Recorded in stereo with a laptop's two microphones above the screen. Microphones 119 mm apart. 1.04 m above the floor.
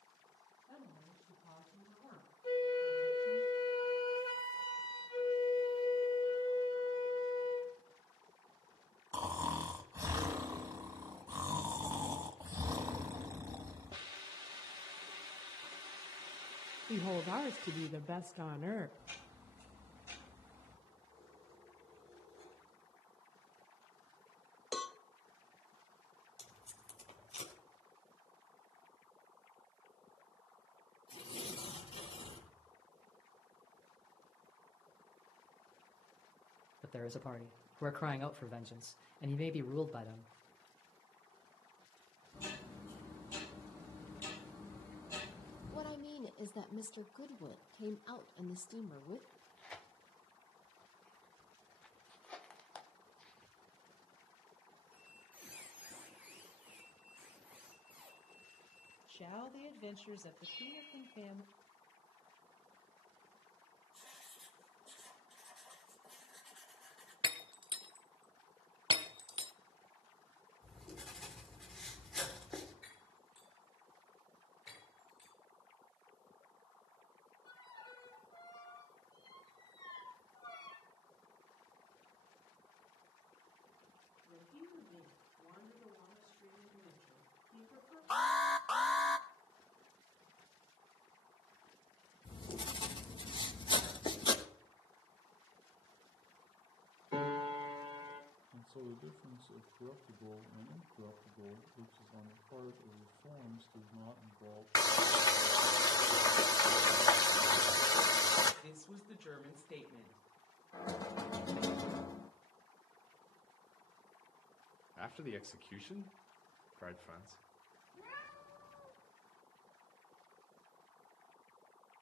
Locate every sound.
0.7 s a woman speaking: 35° left (ahead or behind), 9 m; by 3.4 s 45° left (ahead or behind), 6.5 m
2.4 s a flute: 50° left (ahead or behind), 4.5 m
9.1 s snoring: 30° right (ahead or behind), 1.6 m
13.9 s a hiss: 40° right (ahead or behind), 1.8 m
16.9 s a woman speaking: 20° right (ahead or behind), 0.5 m
19.0 s ticking: 20° right (ahead or behind), 2.5 m
20.9 s keys jangling: 60° left (ahead or behind), 6.5 m
24.7 s a cowbell: centre (ahead or behind), 0.7 m
26.4 s tape being pulled: 75° left (ahead or behind), 4 m
31.1 s tearing paper: 65° left (ahead or behind), 5.5 m
36.8 s a man speaking: 10° left (ahead or behind), 0.6 m
42.3 s ticking: 20° left (ahead or behind), 6 m
45.7 s a woman speaking: 45° left (ahead or behind), 0.5 m
49.3 s tearing paper: 10° left (ahead or behind), 0.9 m
54.9 s a squeak: 10° right (ahead or behind), 2.5 m
59.1 s a woman speaking: 70° left (ahead or behind), 0.8 m
60.4 s a bell: 35° left (ahead or behind), 9 m
63.9 s writing: centre (ahead or behind), 2 m
67.2 s breaking glass: 50° right (ahead or behind), 0.8 m
70.6 s writing: 5° left (ahead or behind), 2.5 m
72.8 s breaking glass: centre (ahead or behind), 6.5 m
77.5 s a violin: 40° left (ahead or behind), 4 m
84.2 s a woman speaking: 15° left (ahead or behind), 8.5 m
88.1 s an alarm: 5° left (ahead or behind), 1.4 m
92.2 s writing: 45° left (ahead or behind), 1.3 m
97.1 s a piano: 45° right (ahead or behind), 1.7 m
98.5 s a man speaking: 45° right (ahead or behind), 1.0 m
104.8 s frying: 35° left (ahead or behind), 0.6 m
108.6 s a woman speaking: 5° right (ahead or behind), 1.7 m
110.7 s knocking: 35° left (ahead or behind), 0.7 m
115.0 s a man speaking: 10° left (ahead or behind), 0.7 m
117.9 s a cat meowing: 35° left (ahead or behind), 3 m